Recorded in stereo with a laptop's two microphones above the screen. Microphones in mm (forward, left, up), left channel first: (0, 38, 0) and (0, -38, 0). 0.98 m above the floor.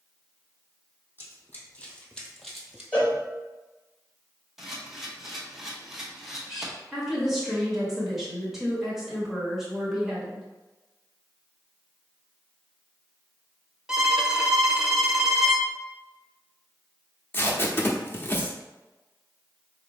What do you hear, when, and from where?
1.2 s running footsteps: 30° left (ahead or behind), 1.7 m; by 2.8 s 10° right (ahead or behind), 1.2 m
2.9 s a cowbell: 20° left (ahead or behind), 1.6 m
4.6 s a camera shutter: 5° right (ahead or behind), 0.7 m
6.9 s a woman speaking: 5° right (ahead or behind), 1.1 m
13.9 s a violin: 10° right (ahead or behind), 0.8 m
17.3 s tape being pulled: 30° left (ahead or behind), 0.8 m